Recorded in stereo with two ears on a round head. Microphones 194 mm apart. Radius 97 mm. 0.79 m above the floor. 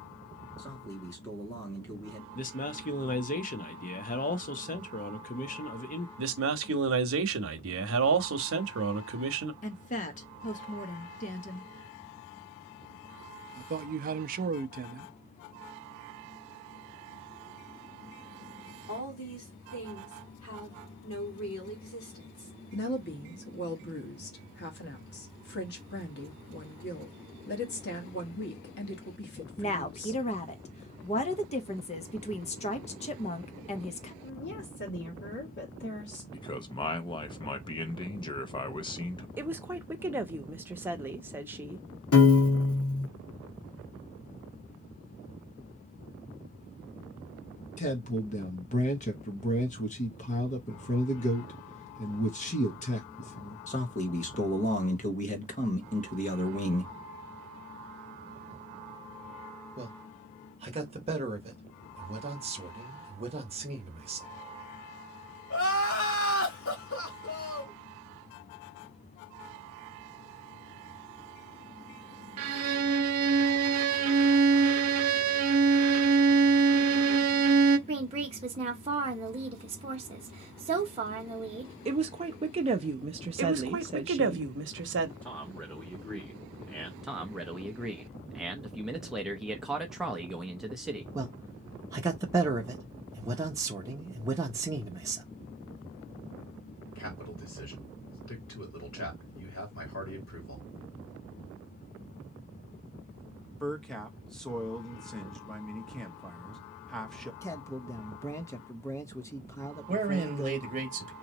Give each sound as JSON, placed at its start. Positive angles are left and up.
{"t": 0.6, "sound": "a man speaking", "side_deg": 15, "distance_m": 1.8}
{"t": 2.4, "sound": "a man speaking", "side_deg": 35, "distance_m": 0.8}
{"t": 6.2, "sound": "a man speaking", "side_deg": -65, "distance_m": 0.9}
{"t": 9.6, "sound": "a woman speaking", "side_deg": 35, "distance_m": 0.7}
{"t": 13.6, "sound": "a man speaking", "side_deg": -40, "distance_m": 0.5}
{"t": 18.9, "sound": "a woman speaking", "side_deg": 70, "distance_m": 2.0}
{"t": 22.7, "sound": "a woman speaking", "side_deg": 50, "distance_m": 1.4}
{"t": 29.6, "sound": "a woman speaking", "side_deg": 30, "distance_m": 0.7}
{"t": 34.2, "sound": "a woman speaking", "side_deg": 60, "distance_m": 1.5}
{"t": 36.3, "sound": "a man speaking", "side_deg": 20, "distance_m": 0.6}
{"t": 39.4, "sound": "a woman speaking", "side_deg": -10, "distance_m": 0.7}
{"t": 42.1, "sound": "a piano", "side_deg": 75, "distance_m": 1.3}
{"t": 47.8, "sound": "a man speaking", "side_deg": 35, "distance_m": 1.0}
{"t": 53.7, "sound": "a man speaking", "side_deg": 35, "distance_m": 1.2}
{"t": 59.8, "sound": "a man speaking", "side_deg": -30, "distance_m": 1.1}
{"t": 65.5, "sound": "crying", "side_deg": 70, "distance_m": 1.7}
{"t": 72.4, "sound": "a violin", "side_deg": -75, "distance_m": 0.7}
{"t": 77.9, "sound": "a woman speaking", "side_deg": -30, "distance_m": 1.1}
{"t": 81.8, "sound": "a woman speaking", "side_deg": -30, "distance_m": 0.6}
{"t": 83.4, "sound": "a woman speaking", "side_deg": -60, "distance_m": 0.9}
{"t": 85.2, "sound": "a man speaking", "side_deg": 5, "distance_m": 1.2}
{"t": 87.0, "sound": "a man speaking", "side_deg": 0, "distance_m": 0.6}
{"t": 91.2, "sound": "a man speaking", "side_deg": -15, "distance_m": 0.7}
{"t": 97.0, "sound": "a man speaking", "side_deg": 65, "distance_m": 2.0}
{"t": 103.6, "sound": "a man speaking", "side_deg": 0, "distance_m": 0.9}
{"t": 107.4, "sound": "a man speaking", "side_deg": 15, "distance_m": 0.6}
{"t": 109.9, "sound": "a man speaking", "side_deg": -35, "distance_m": 1.1}